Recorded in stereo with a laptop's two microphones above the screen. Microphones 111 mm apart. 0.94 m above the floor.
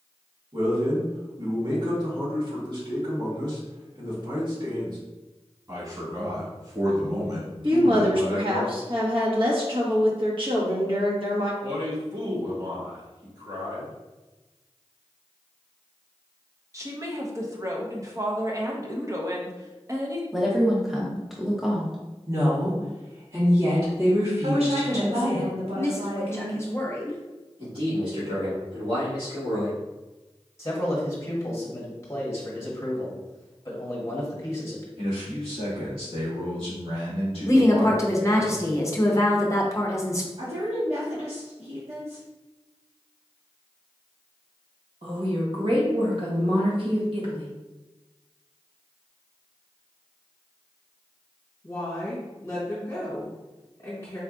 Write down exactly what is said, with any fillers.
Well then, we will make up the hundred for the stake among us, and the fight stands. Few mothers, let it perhaps, go. have had less trouble with their children during their mi- Let everyone come to look on. No, and yet they I wish I refused could to buy it. understand the butterfly in Chucky's worry. Indeed, Mister Durgan, and why did Mister worry? Several of his pupils submitted plays for his approval, but only one of the pieces appeared. In a few seconds, they rose and ran into Leaving a part to His Majesty is to avow that that part has ins- Are there any Methodist heathens? Oh, your great work on the monarchy of Italy. Why? Let them go and carry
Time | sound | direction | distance
0.5 | a man speaking | 45° right (ahead or behind) | 1.5 m
5.7 | a man speaking | 35° right (ahead or behind) | 1.3 m
7.6 | a woman speaking | 50° right (ahead or behind) | 1.1 m
11.6 | a man speaking | 40° right (ahead or behind) | 1.1 m
16.7 | a woman speaking | 30° right (ahead or behind) | 0.6 m
20.3 | a woman speaking | centre (ahead or behind) | 0.6 m
22.3 | a woman speaking | 40° right (ahead or behind) | 1.7 m
24.4 | a woman speaking | 65° right (ahead or behind) | 1.2 m
25.7 | a woman speaking | 25° left (ahead or behind) | 0.7 m
27.6 | a man speaking | 60° right (ahead or behind) | 2.0 m
30.6 | a man speaking | 25° left (ahead or behind) | 1.2 m
35.0 | a man speaking | 65° right (ahead or behind) | 1.7 m
37.5 | a woman speaking | 30° left (ahead or behind) | 0.7 m
40.4 | a woman speaking | 75° right (ahead or behind) | 1.3 m
45.0 | a woman speaking | 55° right (ahead or behind) | 1.5 m
51.6 | a woman speaking | 25° left (ahead or behind) | 1.3 m